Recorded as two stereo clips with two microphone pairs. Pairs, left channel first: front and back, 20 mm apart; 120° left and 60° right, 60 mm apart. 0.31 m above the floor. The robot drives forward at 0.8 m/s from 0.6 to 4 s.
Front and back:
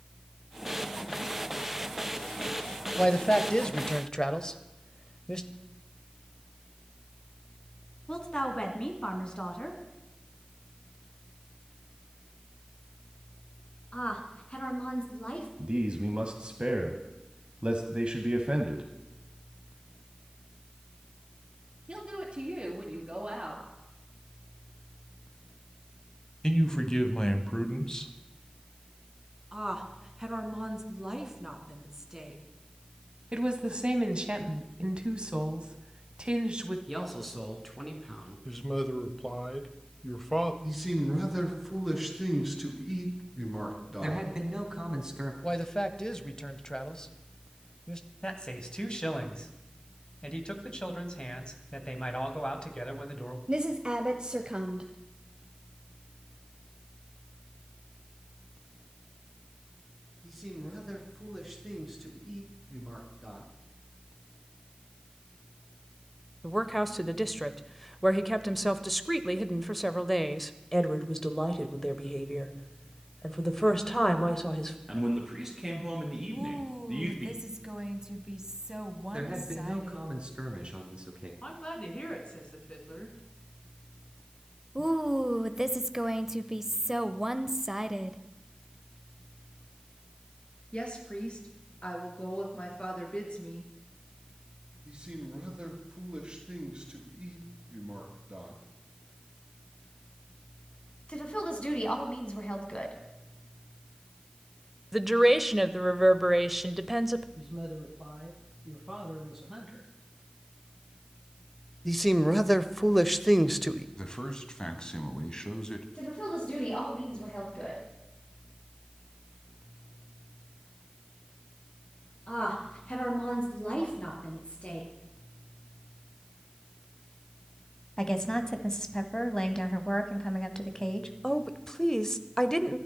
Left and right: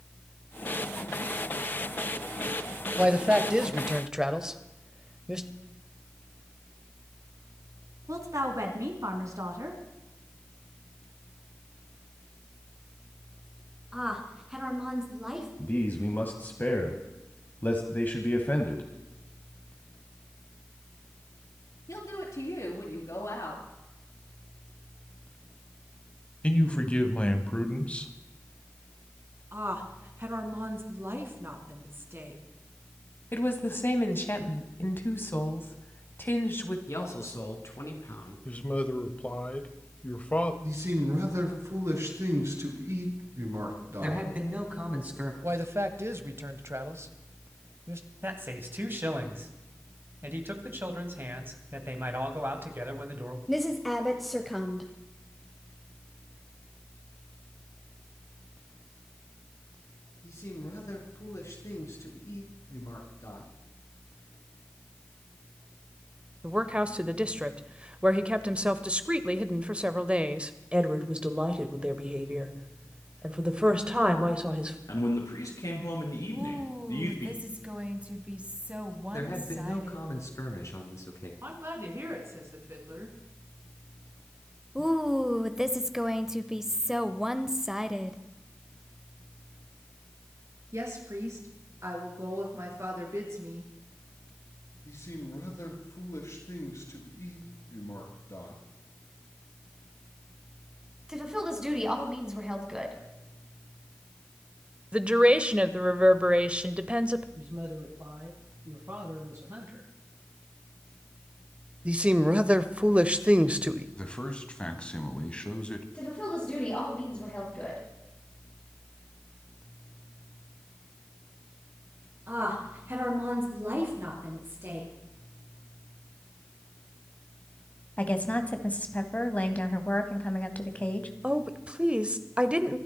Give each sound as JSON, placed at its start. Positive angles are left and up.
{"t": 3.0, "sound": "a man speaking", "azimuth_deg": 5, "distance_m": 1.7}
{"t": 8.1, "sound": "a woman speaking", "azimuth_deg": -45, "distance_m": 3.0}
{"t": 13.9, "sound": "a woman speaking", "azimuth_deg": 15, "distance_m": 3.5}
{"t": 15.6, "sound": "a man speaking", "azimuth_deg": 170, "distance_m": 1.8}
{"t": 21.9, "sound": "a woman speaking", "azimuth_deg": 140, "distance_m": 6.0}
{"t": 26.4, "sound": "a man speaking", "azimuth_deg": 55, "distance_m": 2.0}
{"t": 29.5, "sound": "a woman speaking", "azimuth_deg": -110, "distance_m": 3.0}
{"t": 33.3, "sound": "a woman speaking", "azimuth_deg": 160, "distance_m": 2.0}
{"t": 36.9, "sound": "a man speaking", "azimuth_deg": 85, "distance_m": 3.5}
{"t": 38.5, "sound": "a man speaking", "azimuth_deg": 75, "distance_m": 1.5}
{"t": 40.6, "sound": "a man speaking", "azimuth_deg": -85, "distance_m": 5.0}
{"t": 44.0, "sound": "a man speaking", "azimuth_deg": -120, "distance_m": 3.0}
{"t": 45.4, "sound": "a man speaking", "azimuth_deg": -50, "distance_m": 1.5}
{"t": 48.2, "sound": "a man speaking", "azimuth_deg": -25, "distance_m": 2.0}
{"t": 53.5, "sound": "a woman speaking", "azimuth_deg": -155, "distance_m": 1.2}
{"t": 60.2, "sound": "a man speaking", "azimuth_deg": 90, "distance_m": 5.0}
{"t": 66.4, "sound": "a woman speaking", "azimuth_deg": -85, "distance_m": 0.9}
{"t": 70.7, "sound": "a woman speaking", "azimuth_deg": -25, "distance_m": 1.5}
{"t": 74.9, "sound": "a man speaking", "azimuth_deg": 110, "distance_m": 5.0}
{"t": 76.3, "sound": "a woman speaking", "azimuth_deg": -125, "distance_m": 2.5}
{"t": 79.1, "sound": "a man speaking", "azimuth_deg": 150, "distance_m": 3.5}
{"t": 81.4, "sound": "a woman speaking", "azimuth_deg": -25, "distance_m": 3.5}
{"t": 84.8, "sound": "a woman speaking", "azimuth_deg": -135, "distance_m": 0.9}
{"t": 90.7, "sound": "a woman speaking", "azimuth_deg": -30, "distance_m": 4.0}
{"t": 94.8, "sound": "a man speaking", "azimuth_deg": 145, "distance_m": 5.5}
{"t": 101.1, "sound": "a woman speaking", "azimuth_deg": 15, "distance_m": 3.0}
{"t": 104.9, "sound": "a woman speaking", "azimuth_deg": -105, "distance_m": 1.0}
{"t": 107.3, "sound": "a man speaking", "azimuth_deg": -95, "distance_m": 2.5}
{"t": 111.8, "sound": "a man speaking", "azimuth_deg": -75, "distance_m": 0.9}
{"t": 114.0, "sound": "a man speaking", "azimuth_deg": 50, "distance_m": 1.8}
{"t": 115.9, "sound": "a woman speaking", "azimuth_deg": 50, "distance_m": 8.0}
{"t": 122.3, "sound": "a woman speaking", "azimuth_deg": -15, "distance_m": 6.0}
{"t": 128.0, "sound": "a woman speaking", "azimuth_deg": 60, "distance_m": 1.7}
{"t": 131.2, "sound": "a woman speaking", "azimuth_deg": -20, "distance_m": 1.0}